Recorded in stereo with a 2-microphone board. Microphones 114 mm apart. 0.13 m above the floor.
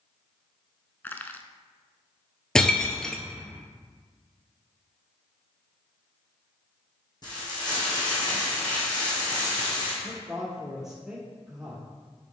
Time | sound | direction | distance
1.0 | crushing | 15° left (ahead or behind) | 0.6 m
2.5 | breaking glass | 5° left (ahead or behind) | 0.7 m
7.2 | frying | 40° left (ahead or behind) | 3 m
10.0 | a man speaking | 5° right (ahead or behind) | 2.5 m